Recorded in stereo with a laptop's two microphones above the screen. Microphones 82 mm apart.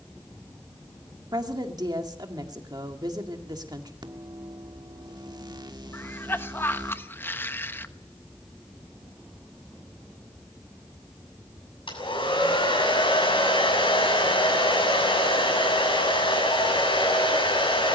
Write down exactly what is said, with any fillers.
President Diaz of Mexico visited this country.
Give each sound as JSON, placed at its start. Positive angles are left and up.
{"t": 1.3, "sound": "a woman speaking", "side_deg": -50, "distance_m": 2.0}
{"t": 4.0, "sound": "a microwave", "side_deg": -55, "distance_m": 1.6}
{"t": 5.9, "sound": "a cough", "side_deg": 25, "distance_m": 1.0}
{"t": 11.9, "sound": "a hair dryer", "side_deg": 75, "distance_m": 7.0}